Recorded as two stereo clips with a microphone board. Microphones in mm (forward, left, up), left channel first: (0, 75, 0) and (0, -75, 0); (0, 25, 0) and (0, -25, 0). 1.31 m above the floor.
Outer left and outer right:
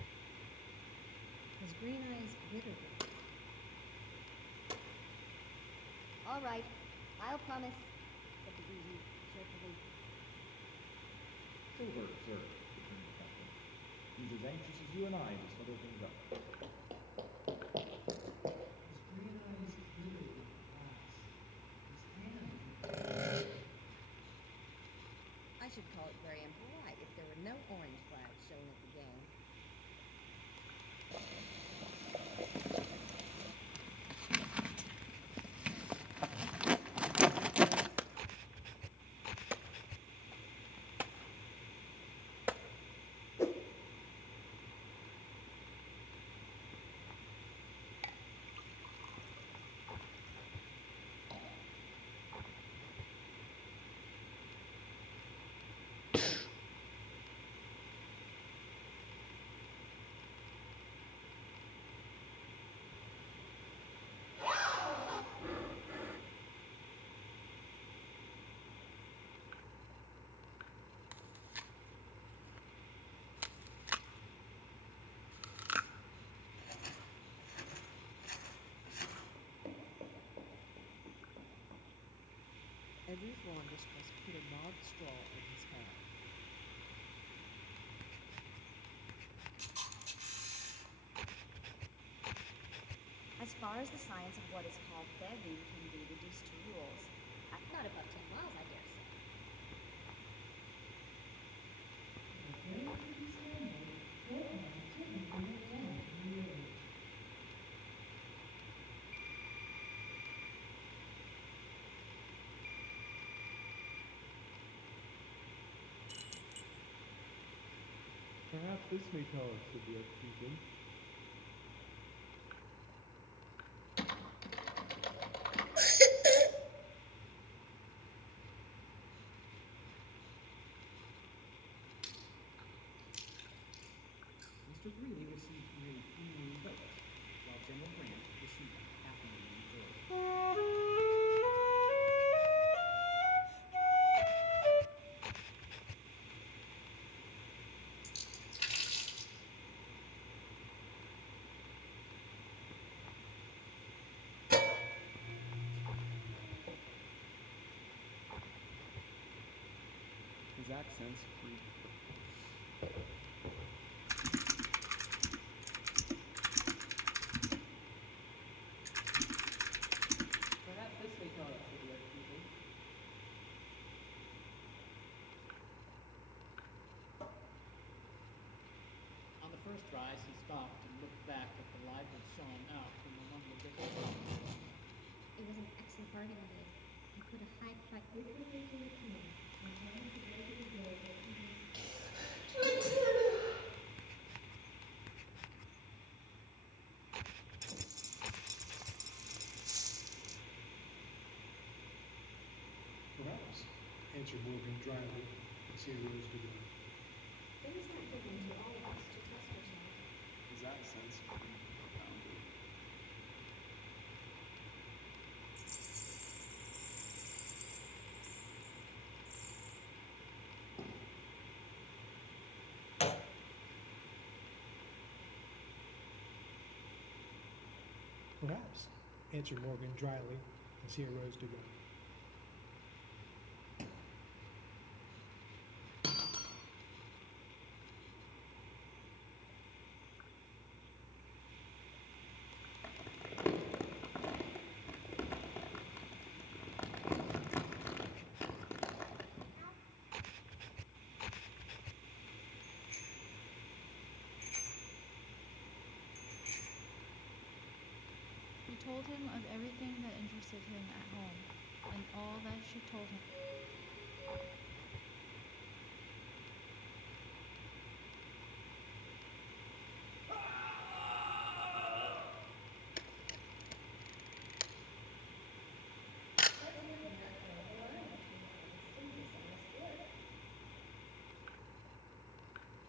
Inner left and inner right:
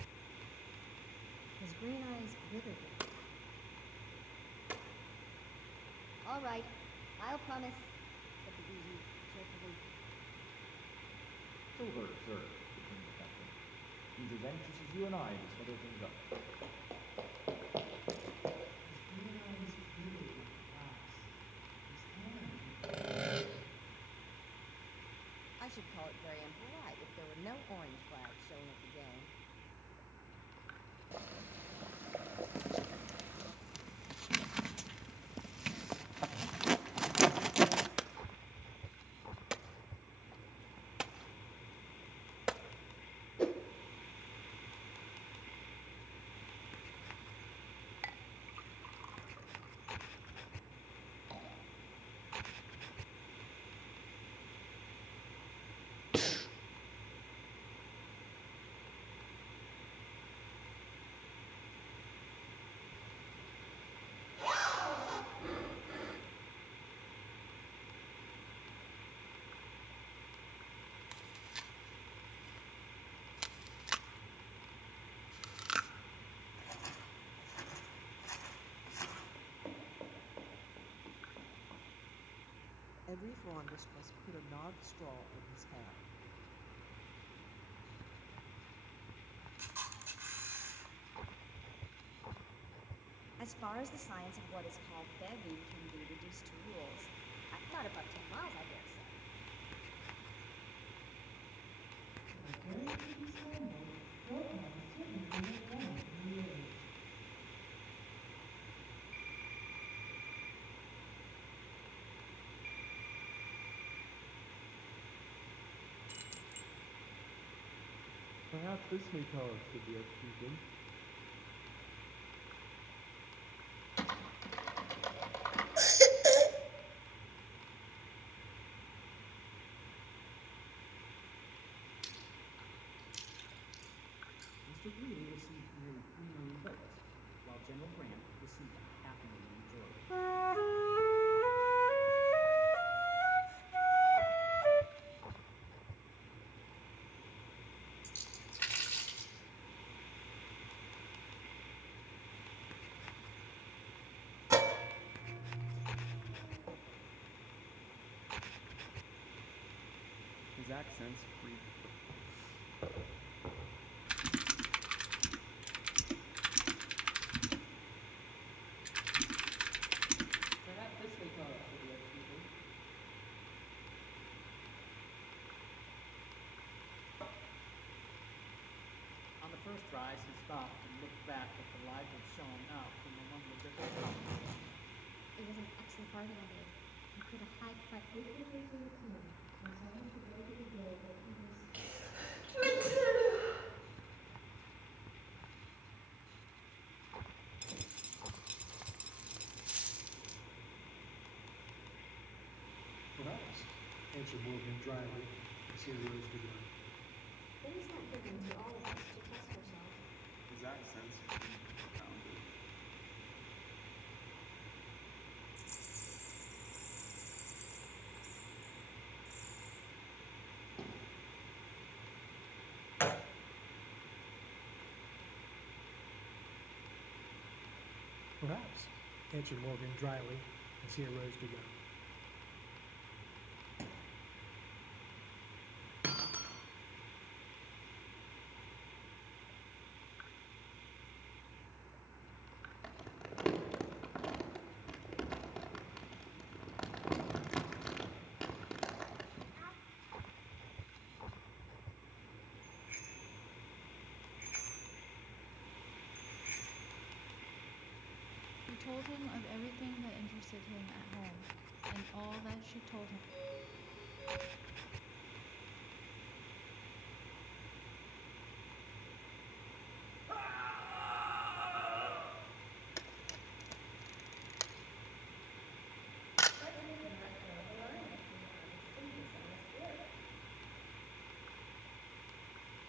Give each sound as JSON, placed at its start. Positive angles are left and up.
{"t": 1.6, "sound": "a woman speaking", "side_deg": -55, "distance_m": 0.8}
{"t": 3.0, "sound": "hammering", "side_deg": -35, "distance_m": 1.7}
{"t": 6.2, "sound": "a woman speaking", "side_deg": 5, "distance_m": 0.8}
{"t": 11.8, "sound": "a man speaking", "side_deg": 75, "distance_m": 1.3}
{"t": 16.3, "sound": "running footsteps", "side_deg": -45, "distance_m": 2.0}
{"t": 18.8, "sound": "a woman speaking", "side_deg": -85, "distance_m": 7.0}
{"t": 22.8, "sound": "sawing", "side_deg": -20, "distance_m": 2.0}
{"t": 25.6, "sound": "a woman speaking", "side_deg": 70, "distance_m": 0.9}
{"t": 31.1, "sound": "boiling", "side_deg": -40, "distance_m": 0.9}
{"t": 32.5, "sound": "a zipper", "side_deg": -5, "distance_m": 0.6}
{"t": 38.0, "sound": "hammering", "side_deg": -10, "distance_m": 0.8}
{"t": 43.4, "sound": "a whoosh", "side_deg": 15, "distance_m": 0.9}
{"t": 48.0, "sound": "a clink", "side_deg": -45, "distance_m": 0.6}
{"t": 51.3, "sound": "tapping", "side_deg": -30, "distance_m": 5.0}
{"t": 56.1, "sound": "breathing", "side_deg": 5, "distance_m": 0.6}
{"t": 62.9, "sound": "a zipper", "side_deg": -10, "distance_m": 4.5}
{"t": 65.3, "sound": "breathing", "side_deg": -15, "distance_m": 1.3}
{"t": 71.1, "sound": "chewing", "side_deg": -10, "distance_m": 0.6}
{"t": 76.6, "sound": "scissors", "side_deg": 80, "distance_m": 4.5}
{"t": 79.3, "sound": "knocking", "side_deg": -70, "distance_m": 4.0}
{"t": 83.1, "sound": "a woman speaking", "side_deg": 60, "distance_m": 1.0}
{"t": 89.6, "sound": "a camera shutter", "side_deg": -45, "distance_m": 1.7}
{"t": 93.4, "sound": "a woman speaking", "side_deg": 5, "distance_m": 1.5}
{"t": 97.7, "sound": "a woman speaking", "side_deg": 60, "distance_m": 1.7}
{"t": 102.3, "sound": "a woman speaking", "side_deg": -80, "distance_m": 8.5}
{"t": 109.1, "sound": "a phone ringing", "side_deg": -5, "distance_m": 8.0}
{"t": 116.1, "sound": "keys jangling", "side_deg": -45, "distance_m": 0.8}
{"t": 118.5, "sound": "a man speaking", "side_deg": -65, "distance_m": 1.0}
{"t": 124.0, "sound": "typing on a keyboard", "side_deg": 80, "distance_m": 2.0}
{"t": 125.8, "sound": "a baby crying", "side_deg": -75, "distance_m": 0.6}
{"t": 132.0, "sound": "chewing", "side_deg": -5, "distance_m": 5.5}
{"t": 134.7, "sound": "a man speaking", "side_deg": 70, "distance_m": 1.8}
{"t": 140.1, "sound": "a flute", "side_deg": 45, "distance_m": 0.7}
{"t": 148.0, "sound": "a splash", "side_deg": 45, "distance_m": 3.5}
{"t": 154.5, "sound": "a bell", "side_deg": -70, "distance_m": 1.3}
{"t": 160.6, "sound": "a man speaking", "side_deg": -35, "distance_m": 0.7}
{"t": 162.1, "sound": "footsteps", "side_deg": -70, "distance_m": 7.0}
{"t": 164.1, "sound": "typing on a keyboard", "side_deg": -20, "distance_m": 0.6}
{"t": 170.7, "sound": "a man speaking", "side_deg": 15, "distance_m": 3.5}
{"t": 177.2, "sound": "a cupboard door", "side_deg": 45, "distance_m": 1.7}
{"t": 179.4, "sound": "a man speaking", "side_deg": 55, "distance_m": 1.8}
{"t": 183.6, "sound": "tape being pulled", "side_deg": -55, "distance_m": 5.0}
{"t": 185.4, "sound": "a woman speaking", "side_deg": 75, "distance_m": 1.5}
{"t": 188.1, "sound": "a woman speaking", "side_deg": -60, "distance_m": 9.0}
{"t": 191.7, "sound": "a sneeze", "side_deg": -30, "distance_m": 8.0}
{"t": 197.6, "sound": "a dropped coin", "side_deg": -20, "distance_m": 0.6}
{"t": 203.2, "sound": "a man speaking", "side_deg": 75, "distance_m": 3.0}
{"t": 207.6, "sound": "a woman speaking", "side_deg": 80, "distance_m": 5.5}
{"t": 210.5, "sound": "a man speaking", "side_deg": 40, "distance_m": 2.5}
{"t": 215.6, "sound": "a rattle", "side_deg": 60, "distance_m": 2.0}
{"t": 220.8, "sound": "a thud", "side_deg": 20, "distance_m": 6.5}
{"t": 223.0, "sound": "a gunshot", "side_deg": 40, "distance_m": 0.6}
{"t": 228.4, "sound": "a man speaking", "side_deg": -50, "distance_m": 1.2}
{"t": 233.8, "sound": "a thud", "side_deg": -55, "distance_m": 2.0}
{"t": 236.0, "sound": "breaking glass", "side_deg": -35, "distance_m": 2.5}
{"t": 242.8, "sound": "crumpling", "side_deg": 15, "distance_m": 2.5}
{"t": 249.5, "sound": "a child speaking", "side_deg": -45, "distance_m": 1.9}
{"t": 252.6, "sound": "a bicycle bell", "side_deg": -40, "distance_m": 5.5}
{"t": 258.7, "sound": "a woman speaking", "side_deg": 0, "distance_m": 0.8}
{"t": 263.3, "sound": "a doorbell", "side_deg": -15, "distance_m": 4.0}
{"t": 270.3, "sound": "a scream", "side_deg": -45, "distance_m": 3.5}
{"t": 273.0, "sound": "a camera shutter", "side_deg": 65, "distance_m": 0.8}
{"t": 276.6, "sound": "a woman speaking", "side_deg": -55, "distance_m": 5.5}